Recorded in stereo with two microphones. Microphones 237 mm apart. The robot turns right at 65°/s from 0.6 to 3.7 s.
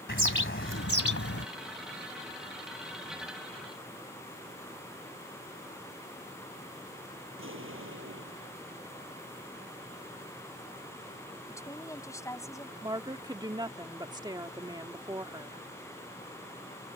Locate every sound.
0.1 s a bird: 55° left; by 1.4 s 110° left
7.3 s an explosion: 60° right (ahead or behind)
11.5 s a woman speaking: 15° left (ahead or behind)
12.8 s a woman speaking: 20° right (ahead or behind)